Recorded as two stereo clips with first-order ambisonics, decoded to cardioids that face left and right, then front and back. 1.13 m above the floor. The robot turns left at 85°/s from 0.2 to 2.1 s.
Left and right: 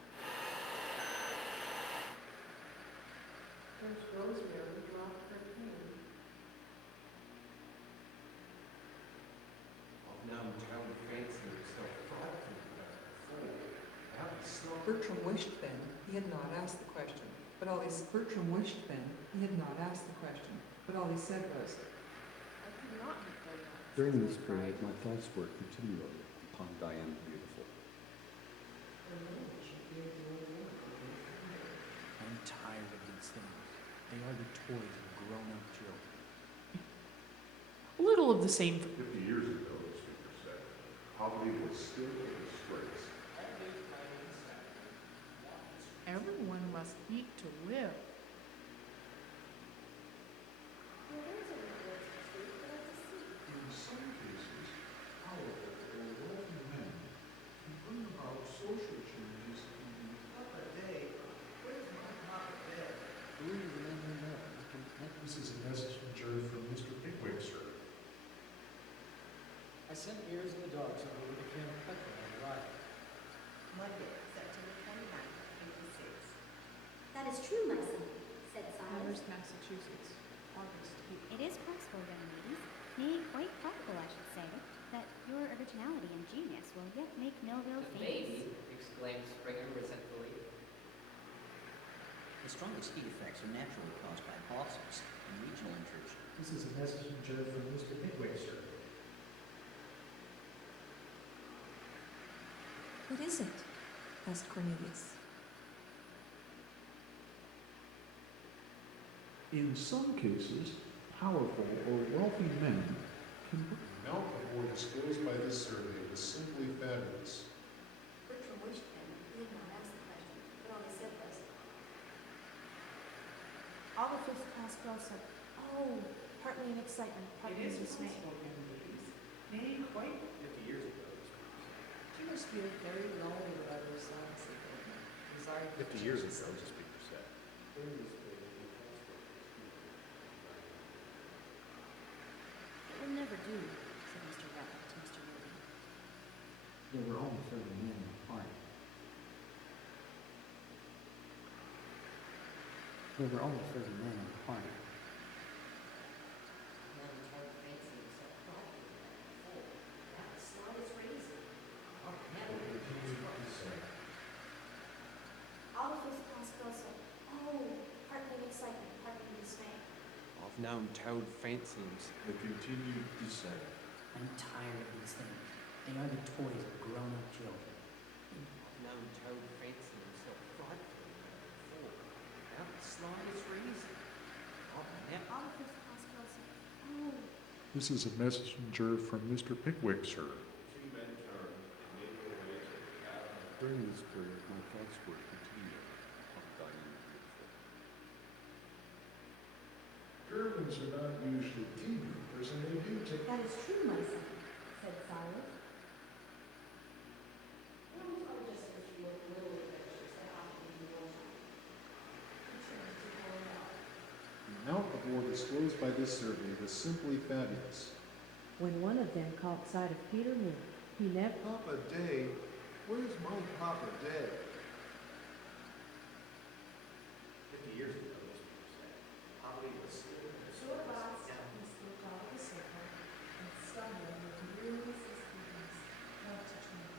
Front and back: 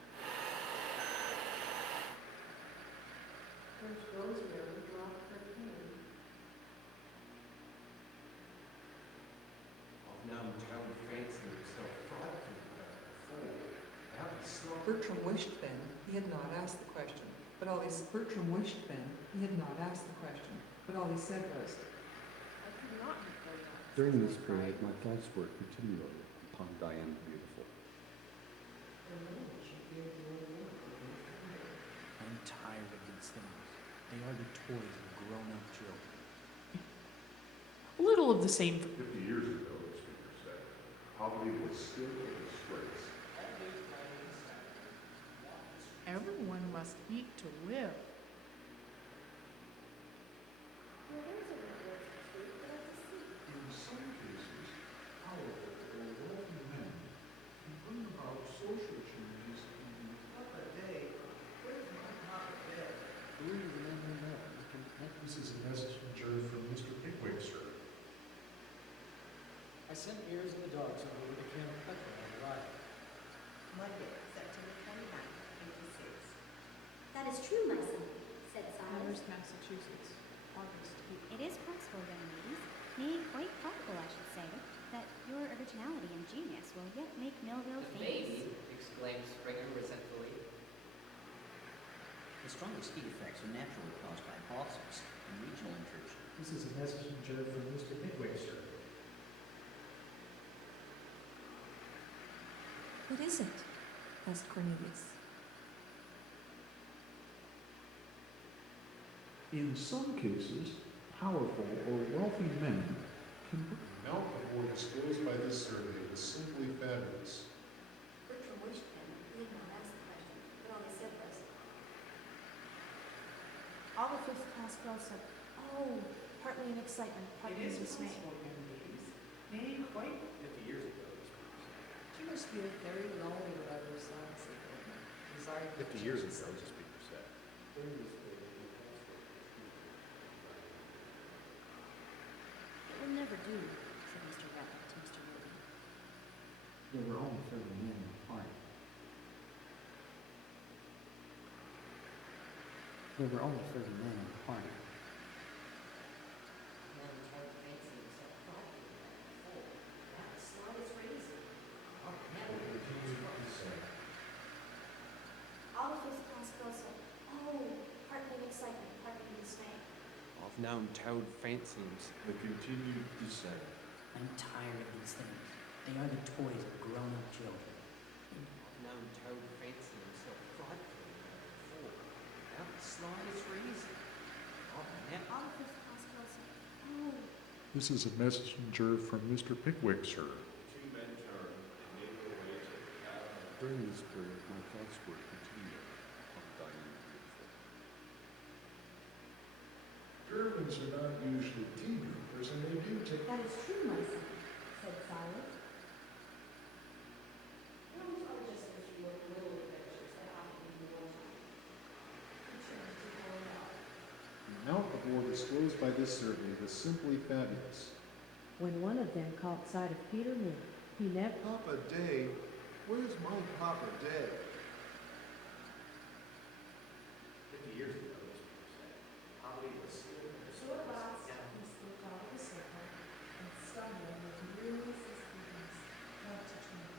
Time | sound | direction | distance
3.8 | a woman speaking | 85° right | 4.5 m
10.0 | a man speaking | 80° right | 4.5 m
14.8 | a woman speaking | 145° left | 1.7 m
18.1 | a woman speaking | 75° right | 1.1 m
22.6 | a woman speaking | 5° right | 1.1 m
24.0 | a man speaking | 155° left | 0.5 m
29.1 | a woman speaking | 130° right | 5 m
32.2 | a man speaking | 125° right | 0.6 m
36.7 | a woman speaking | 45° right | 0.6 m
39.0 | a man speaking | 80° right | 1.8 m
43.3 | a man speaking | 115° right | 5.5 m
46.1 | a woman speaking | 120° right | 0.7 m
51.1 | a woman speaking | 175° left | 3 m
53.5 | a man speaking | 175° left | 4 m
60.3 | a man speaking | 130° right | 5 m
63.4 | a man speaking | 15° left | 0.9 m
65.2 | a man speaking | 160° left | 3 m
69.9 | a man speaking | 15° right | 1.7 m
73.7 | a woman speaking | 50° right | 1.6 m
77.1 | a woman speaking | 5° right | 3.5 m
78.9 | a woman speaking | 40° right | 1.3 m
81.3 | a woman speaking | 90° left | 0.6 m
87.8 | a man speaking | 170° right | 2.5 m
92.4 | a man speaking | 105° right | 1.3 m
96.4 | a man speaking | 90° right | 4.5 m
103.1 | a woman speaking | 165° left | 0.7 m
109.5 | a man speaking | 95° right | 0.8 m
113.8 | a man speaking | 160° left | 2.5 m
118.3 | a woman speaking | 160° right | 3 m
124.0 | a woman speaking | 125° right | 1.0 m
127.5 | a woman speaking | 85° right | 3.5 m
130.4 | a man speaking | 95° right | 2.5 m
132.1 | a woman speaking | 75° right | 1.6 m
135.8 | a man speaking | 70° left | 0.7 m
137.7 | a man speaking | 175° left | 5 m
142.9 | a woman speaking | 25° right | 1.0 m
146.9 | a man speaking | 135° left | 1.8 m
153.2 | a man speaking | 30° left | 0.7 m
156.8 | a man speaking | 135° right | 5.5 m
162.4 | a man speaking | 170° left | 4 m
165.7 | a woman speaking | 155° right | 3.5 m
170.4 | a man speaking | 150° right | 0.6 m
172.2 | a man speaking | 175° left | 1.4 m
174.1 | a man speaking | 15° right | 1.5 m
178.6 | a man speaking | 100° right | 1.4 m
185.3 | a woman speaking | 15° left | 1.5 m
187.7 | a man speaking | 20° left | 0.6 m
190.6 | a man speaking | straight behind | 5 m
193.6 | a man speaking | 105° right | 0.8 m
200.3 | a man speaking | 175° left | 5 m
203.3 | a woman speaking | 80° right | 1.5 m
207.9 | a woman speaking | 160° right | 5 m
214.5 | a man speaking | 5° right | 0.8 m
218.6 | a woman speaking | 70° right | 0.6 m
221.4 | a man speaking | 175° right | 1.0 m
227.5 | a man speaking | 65° right | 3 m
230.5 | a woman speaking | 110° right | 5 m